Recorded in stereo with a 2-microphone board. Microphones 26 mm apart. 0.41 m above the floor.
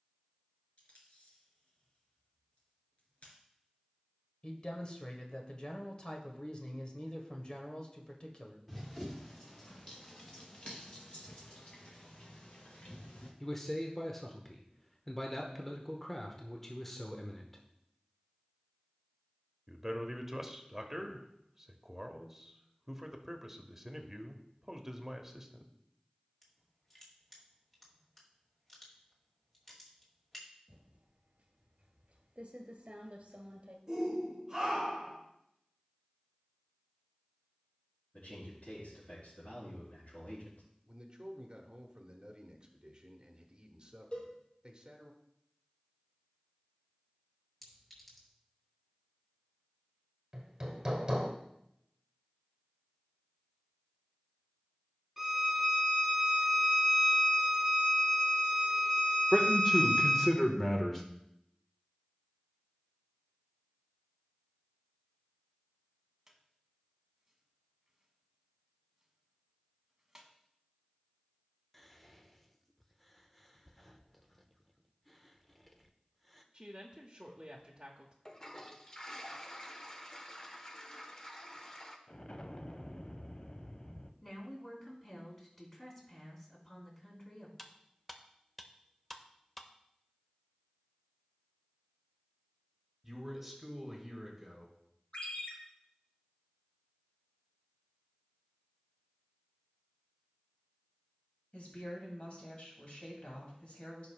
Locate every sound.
0.8 s tape being pulled: 60° left (ahead or behind), 3 m
4.4 s a man speaking: 35° left (ahead or behind), 1.5 m
8.7 s running footsteps: 15° left (ahead or behind), 2.5 m; by 13.3 s 60° left (ahead or behind), 3.5 m
13.4 s a man speaking: 15° left (ahead or behind), 0.9 m
19.7 s a man speaking: 15° right (ahead or behind), 1.1 m
26.4 s crushing: 15° left (ahead or behind), 2.5 m
30.7 s typing on a keyboard: 50° right (ahead or behind), 1.5 m
33.9 s a shout: 20° right (ahead or behind), 4 m
38.1 s a man speaking: 65° left (ahead or behind), 4.5 m
40.9 s a man speaking: 30° right (ahead or behind), 1.1 m
44.1 s a cowbell: 35° left (ahead or behind), 3 m
47.6 s a clink: 10° left (ahead or behind), 4.5 m
50.3 s hammering: 25° right (ahead or behind), 1.4 m
55.2 s a violin: 5° right (ahead or behind), 0.8 m
59.3 s a man speaking: 15° left (ahead or behind), 1.4 m
66.3 s a squeak: 15° right (ahead or behind), 1.2 m
71.7 s whispering: 5° left (ahead or behind), 0.8 m
76.5 s a woman speaking: 25° right (ahead or behind), 0.9 m
78.2 s a toilet flushing: 25° left (ahead or behind), 0.8 m
82.1 s an explosion: 40° left (ahead or behind), 0.8 m
84.2 s a woman speaking: 20° left (ahead or behind), 3 m
87.6 s cutlery clinking: 5° left (ahead or behind), 0.7 m
93.0 s a man speaking: 10° right (ahead or behind), 2.5 m
95.1 s a ringtone: 50° left (ahead or behind), 5 m
101.5 s a woman speaking: 55° left (ahead or behind), 3 m